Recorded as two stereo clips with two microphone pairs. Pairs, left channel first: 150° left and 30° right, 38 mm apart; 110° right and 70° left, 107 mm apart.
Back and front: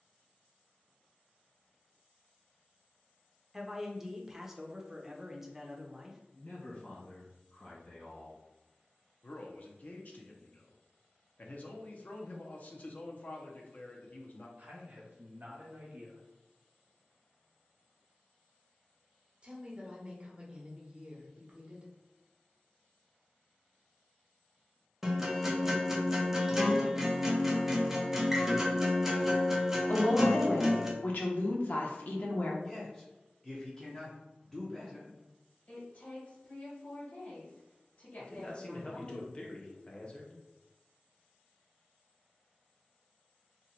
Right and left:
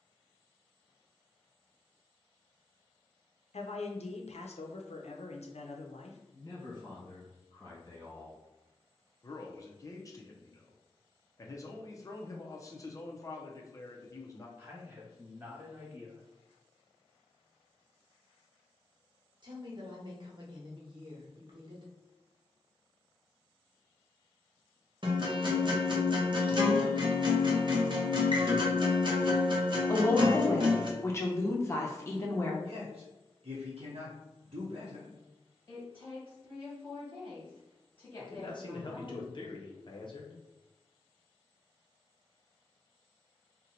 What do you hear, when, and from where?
3.5 s a man speaking: 110° right, 0.5 m
6.3 s a man speaking: 160° right, 1.5 m
9.2 s a man speaking: 165° right, 0.5 m
14.6 s a man speaking: 5° left, 1.1 m
19.4 s a woman speaking: 35° left, 1.1 m
25.0 s a guitar: 50° left, 0.7 m
29.9 s a woman speaking: 170° right, 0.8 m
32.6 s a man speaking: 75° left, 0.7 m
35.7 s a woman speaking: 175° right, 1.4 m
38.2 s a man speaking: 145° right, 0.8 m